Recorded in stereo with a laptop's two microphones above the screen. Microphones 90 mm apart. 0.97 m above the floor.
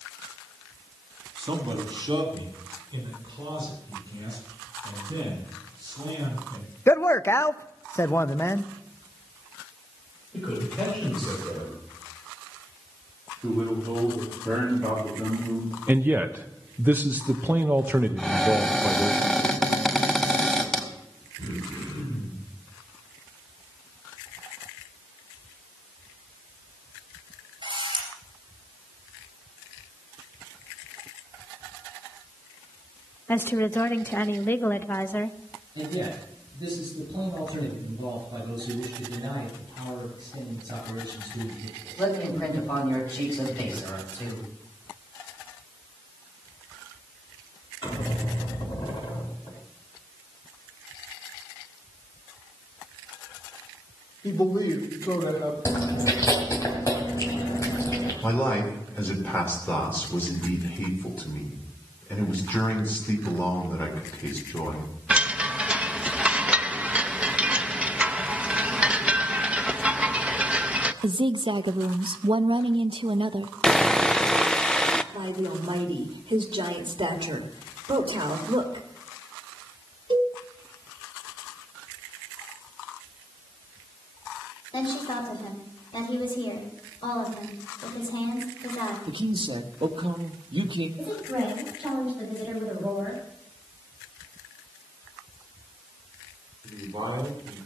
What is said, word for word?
Somebody shoved me in the closet, he gasped, and then slammed me. Good work, Alf, said one of the men. You couldn't catch him, said the other. Doolittle told Baron about the gun move. And yet, this is the plain alternative involved by the... As to resorting to any legal advisor. And yet, this is the plain alternative involved by those who wish to deny it the power of extending its operations to individuals. Let me imprint upon your cheeks a face or two. He believed, throw that up. My life, as it passed thus, was indeed hateful to me. And it was during sleep alone that I could taste joy. A zigzag of rooms, one running into another. By the Almighty, his giant stature. Brocal, look. Then she thought of him, that he was here, all of him, with his hands, his eyes. The king said, "Oh come, you king." Is it brave? Challenged the visitor with a roar. To be violent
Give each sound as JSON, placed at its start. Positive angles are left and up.
{"t": 1.4, "sound": "a man speaking", "side_deg": -70, "distance_m": 2.0}
{"t": 6.9, "sound": "a man speaking", "side_deg": 30, "distance_m": 0.6}
{"t": 10.3, "sound": "a man speaking", "side_deg": 0, "distance_m": 4.5}
{"t": 13.4, "sound": "a man speaking", "side_deg": 0, "distance_m": 2.5}
{"t": 15.9, "sound": "a man speaking", "side_deg": -20, "distance_m": 0.5}
{"t": 18.2, "sound": "a cupboard door", "side_deg": 10, "distance_m": 1.8}
{"t": 21.4, "sound": "throat clearing", "side_deg": -40, "distance_m": 8.5}
{"t": 27.6, "sound": "a camera shutter", "side_deg": -60, "distance_m": 3.0}
{"t": 33.3, "sound": "a woman speaking", "side_deg": 25, "distance_m": 0.8}
{"t": 35.8, "sound": "a man speaking", "side_deg": -50, "distance_m": 9.0}
{"t": 42.0, "sound": "a man speaking", "side_deg": 25, "distance_m": 5.5}
{"t": 47.8, "sound": "a squeak", "side_deg": 75, "distance_m": 4.0}
{"t": 54.2, "sound": "a woman speaking", "side_deg": 40, "distance_m": 3.5}
{"t": 55.6, "sound": "chewing", "side_deg": 35, "distance_m": 2.5}
{"t": 58.2, "sound": "a man speaking", "side_deg": 20, "distance_m": 3.0}
{"t": 65.1, "sound": "a chime", "side_deg": -15, "distance_m": 0.6}
{"t": 71.0, "sound": "a woman speaking", "side_deg": -70, "distance_m": 0.6}
{"t": 73.6, "sound": "sawing", "side_deg": 10, "distance_m": 0.5}
{"t": 75.1, "sound": "a woman speaking", "side_deg": -70, "distance_m": 1.9}
{"t": 80.1, "sound": "a cowbell", "side_deg": -80, "distance_m": 1.8}
{"t": 84.7, "sound": "a woman speaking", "side_deg": 65, "distance_m": 4.0}
{"t": 89.1, "sound": "a man speaking", "side_deg": -70, "distance_m": 1.2}
{"t": 91.0, "sound": "a woman speaking", "side_deg": -15, "distance_m": 5.0}
{"t": 96.6, "sound": "a man speaking", "side_deg": -45, "distance_m": 4.0}